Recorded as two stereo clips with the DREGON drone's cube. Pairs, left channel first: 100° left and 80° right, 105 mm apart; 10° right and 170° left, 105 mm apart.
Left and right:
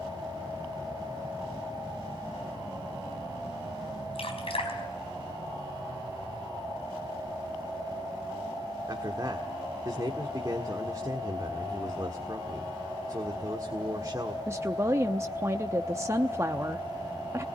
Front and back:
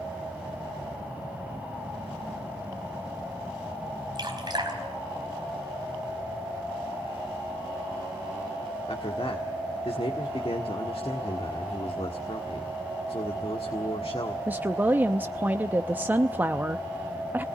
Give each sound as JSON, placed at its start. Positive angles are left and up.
{"t": 4.2, "sound": "dripping", "azimuth_deg": 120, "distance_m": 4.5}
{"t": 8.9, "sound": "a man speaking", "azimuth_deg": -30, "distance_m": 1.6}
{"t": 14.5, "sound": "a woman speaking", "azimuth_deg": -125, "distance_m": 0.6}